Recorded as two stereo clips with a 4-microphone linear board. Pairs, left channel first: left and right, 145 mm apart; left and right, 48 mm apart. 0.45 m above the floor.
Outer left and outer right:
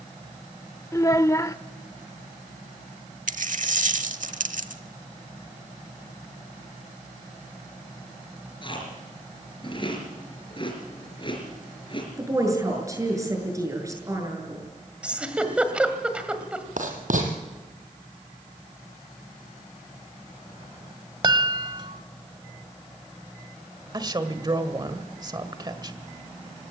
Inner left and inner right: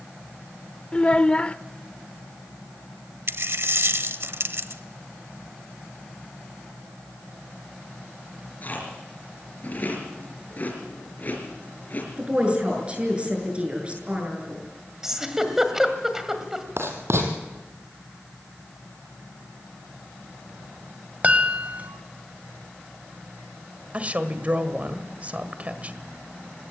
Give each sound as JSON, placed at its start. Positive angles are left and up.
{"t": 0.9, "sound": "a child speaking", "side_deg": 25, "distance_m": 0.6}
{"t": 3.3, "sound": "a dropped coin", "side_deg": -70, "distance_m": 1.0}
{"t": 8.6, "sound": "chewing", "side_deg": 40, "distance_m": 4.0}
{"t": 12.2, "sound": "a woman speaking", "side_deg": -25, "distance_m": 6.5}
{"t": 15.0, "sound": "a giggle", "side_deg": -10, "distance_m": 1.8}
{"t": 16.8, "sound": "writing", "side_deg": -70, "distance_m": 3.0}
{"t": 21.2, "sound": "a chime", "side_deg": -35, "distance_m": 1.3}
{"t": 23.9, "sound": "a woman speaking", "side_deg": -30, "distance_m": 1.6}